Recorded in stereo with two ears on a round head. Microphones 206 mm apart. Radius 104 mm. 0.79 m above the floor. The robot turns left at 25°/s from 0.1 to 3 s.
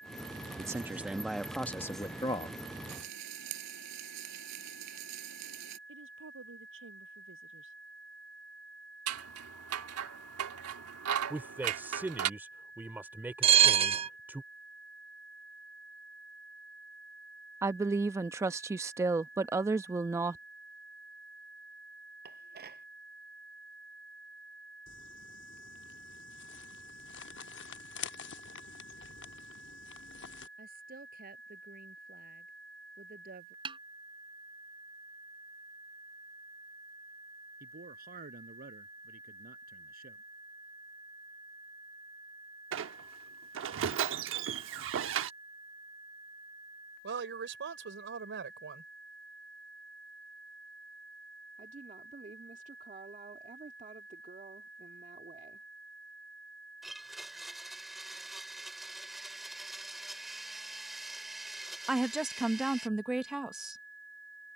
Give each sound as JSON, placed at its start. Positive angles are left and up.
{"t": 0.6, "sound": "a man speaking", "azimuth_deg": -160}
{"t": 2.9, "sound": "frying", "side_deg": -85}
{"t": 5.9, "sound": "a woman speaking", "side_deg": -60}
{"t": 9.1, "sound": "scissors", "side_deg": -70}
{"t": 11.3, "sound": "a man speaking", "side_deg": -10}
{"t": 13.4, "sound": "a bell", "side_deg": -25}
{"t": 17.6, "sound": "a woman speaking", "side_deg": -15}
{"t": 22.2, "sound": "dishes clattering", "side_deg": -45}
{"t": 24.9, "sound": "crumpling", "side_deg": 50}
{"t": 30.6, "sound": "a woman speaking", "side_deg": -40}
{"t": 33.6, "sound": "a snare drum", "side_deg": -25}
{"t": 37.6, "sound": "a man speaking", "side_deg": -40}
{"t": 42.7, "sound": "a squeak", "side_deg": -60}
{"t": 47.0, "sound": "a woman speaking", "side_deg": -55}
{"t": 51.6, "sound": "a woman speaking", "side_deg": -35}
{"t": 56.8, "sound": "a blender", "side_deg": 0}
{"t": 61.9, "sound": "a woman speaking", "side_deg": 0}